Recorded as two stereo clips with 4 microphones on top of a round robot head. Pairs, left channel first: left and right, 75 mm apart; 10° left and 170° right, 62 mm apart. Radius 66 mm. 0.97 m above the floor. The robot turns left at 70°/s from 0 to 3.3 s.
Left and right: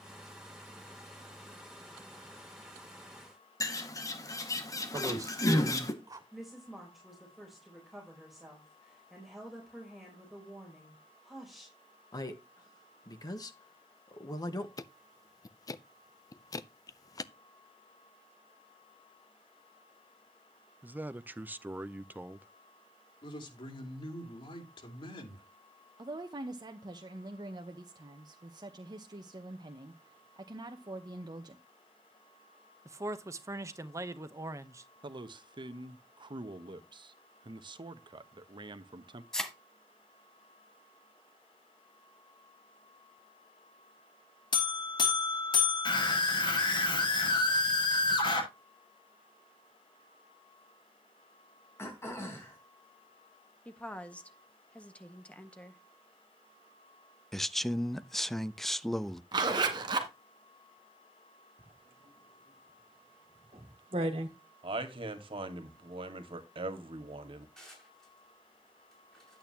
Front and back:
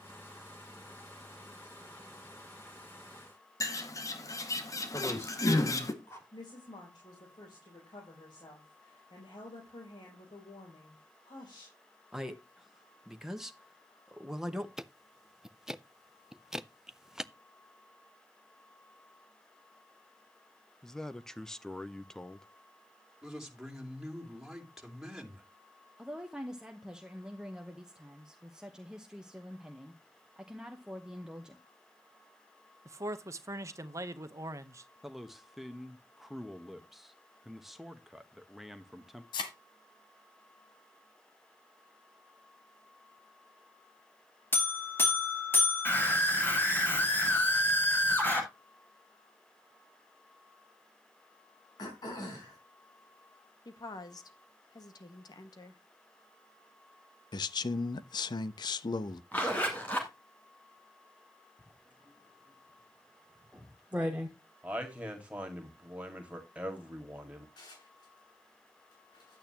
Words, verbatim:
Missus March was the first to recover herself and held up her hand with a warning. Hush. I... because... well, I don't... Is that a true story you told? Let us bring a new light to men. Although I find a sad pleasure in lingering over these times, with such a history still impending, I cannot afford the indulgence. The fourth was furnished and lighted with orange. Hello's thin, cruel lips, and the sword cut that ran from temple. He paused, hesitating to enter. His chin sank slowly. Writing. I can't find employment for everyone in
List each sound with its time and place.
3.6 s a bird: 45° left, 1.9 m
4.9 s a man speaking: 40° right, 2.5 m
6.3 s a woman speaking: straight ahead, 4 m
12.1 s a man speaking: 110° left, 1.4 m
14.8 s ticking: 110° left, 0.7 m
20.8 s a man speaking: 60° right, 0.7 m
23.2 s a man speaking: 110° left, 3 m
26.0 s a woman speaking: 90° right, 1.1 m
32.9 s a man speaking: 135° right, 0.9 m
35.0 s a man speaking: 80° right, 1.0 m
39.3 s a thud: 5° left, 1.4 m
44.5 s a buzzer: 70° left, 3 m
45.9 s a scream: 70° left, 7 m
51.8 s throat clearing: 30° left, 4.5 m
53.6 s a woman speaking: 15° left, 1.7 m
57.3 s a man speaking: 5° left, 0.7 m
59.3 s a zipper: 60° right, 1.7 m
61.6 s writing: 90° right, 1.8 m
64.6 s a man speaking: 95° right, 1.9 m
67.6 s dishes clattering: 5° left, 8 m